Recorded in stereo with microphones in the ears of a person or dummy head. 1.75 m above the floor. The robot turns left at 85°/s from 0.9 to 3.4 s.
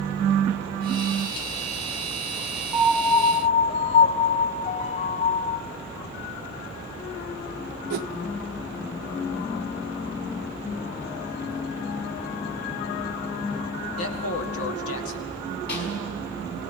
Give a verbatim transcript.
Get forward, George Jackson.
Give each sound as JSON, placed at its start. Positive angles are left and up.
{"t": 2.7, "sound": "a piano", "azimuth_deg": -155, "distance_m": 0.5}
{"t": 7.9, "sound": "a whoosh", "side_deg": -50, "distance_m": 0.6}
{"t": 14.0, "sound": "a man speaking", "side_deg": 80, "distance_m": 1.7}
{"t": 15.7, "sound": "a pop", "side_deg": 70, "distance_m": 5.0}